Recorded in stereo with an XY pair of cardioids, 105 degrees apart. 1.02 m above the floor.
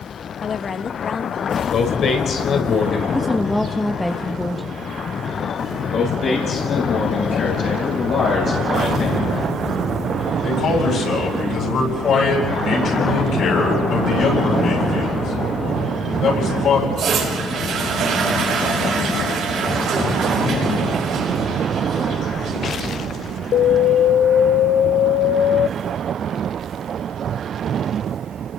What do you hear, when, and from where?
0.4 s a woman speaking: 45° left, 0.9 m
1.7 s a man speaking: 60° left, 4.5 m
3.1 s a woman speaking: 10° left, 1.0 m
5.9 s a man speaking: 65° left, 7 m
10.4 s a man speaking: 60° left, 8.5 m
17.0 s a toilet flushing: 60° right, 6 m
23.5 s an alarm: 65° left, 0.7 m